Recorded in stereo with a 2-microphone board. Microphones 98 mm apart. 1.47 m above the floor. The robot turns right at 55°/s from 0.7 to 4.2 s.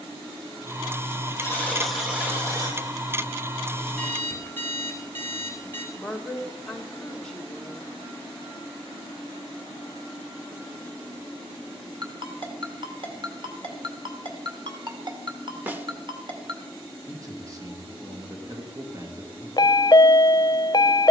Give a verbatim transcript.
Margaret, I heard you were... Intimacy formed a pitiful band of people.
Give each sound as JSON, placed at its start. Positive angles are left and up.
{"t": 1.4, "sound": "a buzzer", "azimuth_deg": 150, "distance_m": 5.0}
{"t": 4.0, "sound": "an alarm clock", "side_deg": 10, "distance_m": 3.5}
{"t": 6.0, "sound": "a woman speaking", "side_deg": 5, "distance_m": 2.0}
{"t": 12.0, "sound": "a ringtone", "side_deg": -55, "distance_m": 2.0}
{"t": 15.7, "sound": "a snare drum", "side_deg": -20, "distance_m": 1.1}
{"t": 17.1, "sound": "a man speaking", "side_deg": -35, "distance_m": 1.8}
{"t": 19.6, "sound": "a chime", "side_deg": 45, "distance_m": 0.5}